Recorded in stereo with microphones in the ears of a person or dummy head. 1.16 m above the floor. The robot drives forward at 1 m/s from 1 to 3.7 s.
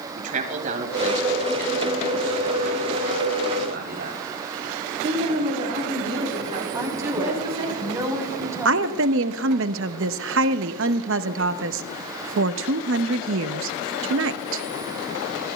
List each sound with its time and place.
0.2 s a man speaking: 45° right (ahead or behind), 2.5 m; by 4.2 s 55° right (ahead or behind), 2 m
5.0 s a woman speaking: 30° right (ahead or behind), 9.5 m
6.7 s a woman speaking: 20° right (ahead or behind), 3 m
8.7 s a woman speaking: 65° right (ahead or behind), 0.6 m